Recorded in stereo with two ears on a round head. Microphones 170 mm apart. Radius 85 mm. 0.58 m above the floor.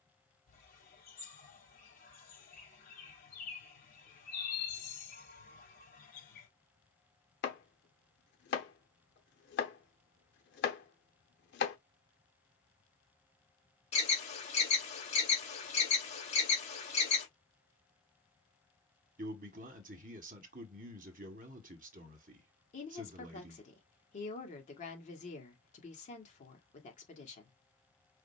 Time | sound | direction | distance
0.5 | a bird | 50° left (ahead or behind) | 4 m
7.4 | chopping | 65° left (ahead or behind) | 1.1 m
13.9 | an alarm | 35° left (ahead or behind) | 2.5 m
19.2 | a man speaking | 45° right (ahead or behind) | 1.3 m
22.7 | a woman speaking | 40° left (ahead or behind) | 1.6 m